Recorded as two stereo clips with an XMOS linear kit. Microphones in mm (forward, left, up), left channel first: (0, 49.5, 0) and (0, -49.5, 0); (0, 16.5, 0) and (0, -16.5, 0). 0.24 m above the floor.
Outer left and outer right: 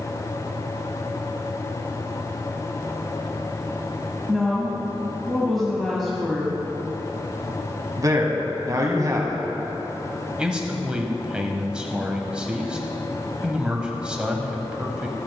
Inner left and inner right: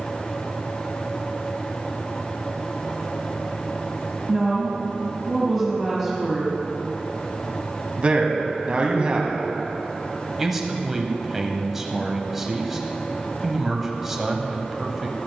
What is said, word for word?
No. What was the last word? There. Now you have it. Instantly the pain and smarting ceased, and the merchant's son had perfect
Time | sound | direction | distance
4.3 | a woman speaking | centre (ahead or behind) | 1.4 m
8.0 | a man speaking | 35° right (ahead or behind) | 1.3 m
10.4 | a man speaking | 10° right (ahead or behind) | 1.0 m